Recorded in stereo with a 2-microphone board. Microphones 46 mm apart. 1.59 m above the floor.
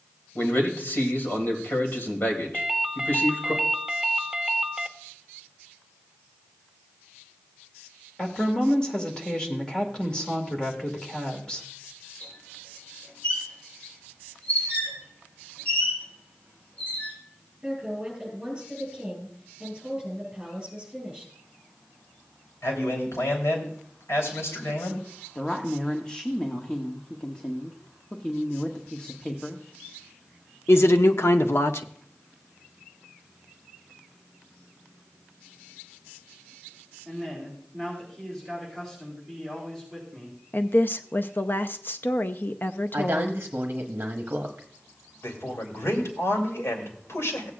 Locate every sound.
0.3 s a man speaking: 45° left (ahead or behind), 3 m
2.5 s a ringtone: 10° right (ahead or behind), 0.8 m
8.2 s a woman speaking: 15° left (ahead or behind), 2.5 m
12.2 s a squeak: 30° left (ahead or behind), 4.5 m
17.6 s a woman speaking: 20° right (ahead or behind), 5.5 m
22.6 s a man speaking: 80° left, 3.5 m
25.4 s a woman speaking: 20° left (ahead or behind), 1.0 m
30.7 s a man speaking: 70° left (ahead or behind), 0.7 m
37.0 s a man speaking: 10° left (ahead or behind), 4 m
40.5 s a woman speaking: 45° left (ahead or behind), 0.6 m
42.9 s a man speaking: 50° right (ahead or behind), 1.0 m
45.2 s a man speaking: 80° left, 2.5 m